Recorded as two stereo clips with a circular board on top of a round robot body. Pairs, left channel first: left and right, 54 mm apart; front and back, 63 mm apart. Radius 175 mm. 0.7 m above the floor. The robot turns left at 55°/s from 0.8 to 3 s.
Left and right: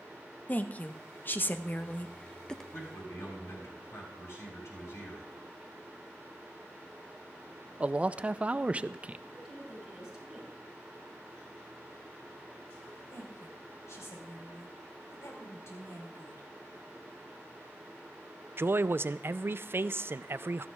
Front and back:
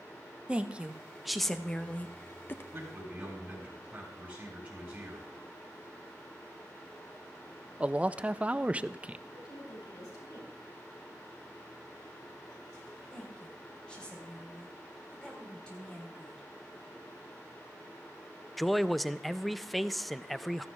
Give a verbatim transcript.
Thank you, she said wearily. But quickly, the young inventor clapped the receiver to his ear. A lost half hour, said the king. Thank you, she said wearily. That wouldn't do me any good. Joy was in every face and every heart.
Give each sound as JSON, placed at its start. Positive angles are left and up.
{"t": 0.5, "sound": "a woman speaking", "azimuth_deg": 120, "distance_m": 1.0}
{"t": 2.7, "sound": "a man speaking", "azimuth_deg": 125, "distance_m": 7.5}
{"t": 7.8, "sound": "a man speaking", "azimuth_deg": -130, "distance_m": 0.6}
{"t": 9.3, "sound": "a woman speaking", "azimuth_deg": -15, "distance_m": 6.0}
{"t": 13.1, "sound": "a woman speaking", "azimuth_deg": 75, "distance_m": 4.5}
{"t": 18.6, "sound": "a man speaking", "azimuth_deg": -90, "distance_m": 0.6}